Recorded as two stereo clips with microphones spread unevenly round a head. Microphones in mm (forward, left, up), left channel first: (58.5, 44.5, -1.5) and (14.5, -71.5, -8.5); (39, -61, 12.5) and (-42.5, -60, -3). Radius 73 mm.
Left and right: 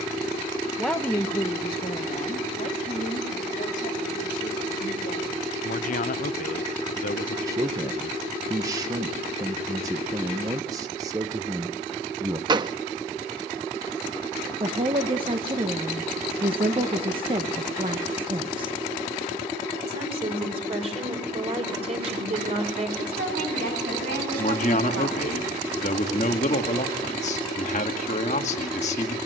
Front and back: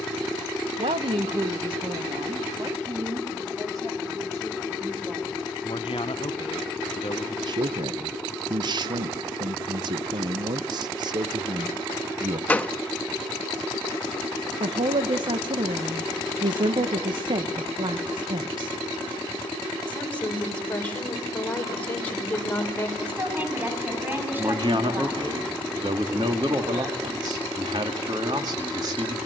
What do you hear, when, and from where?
0.8 s a woman speaking: 160° left, 1.0 m; by 5.4 s 110° left, 4.5 m
5.6 s a man speaking: 55° left, 0.8 m
7.5 s a man speaking: 175° right, 1.1 m
12.5 s a gunshot: 60° right, 0.8 m
14.6 s a woman speaking: 170° right, 1.2 m
19.9 s a woman speaking: 70° right, 6 m
23.0 s a woman speaking: 115° right, 9 m
24.4 s a man speaking: 115° left, 2 m